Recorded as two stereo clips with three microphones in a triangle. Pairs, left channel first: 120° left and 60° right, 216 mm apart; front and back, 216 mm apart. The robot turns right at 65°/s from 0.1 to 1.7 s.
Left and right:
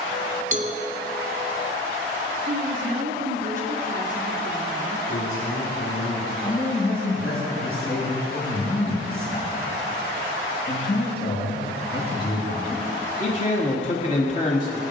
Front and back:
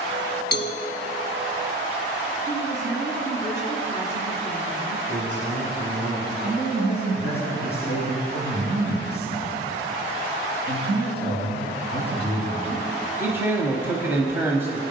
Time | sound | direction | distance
0.5 | a cowbell | 15° right | 1.1 m
2.5 | a woman speaking | 105° right | 2.5 m
5.1 | a man speaking | 125° left | 4 m
6.4 | a man speaking | 150° left | 3 m
13.2 | a man speaking | 110° left | 1.1 m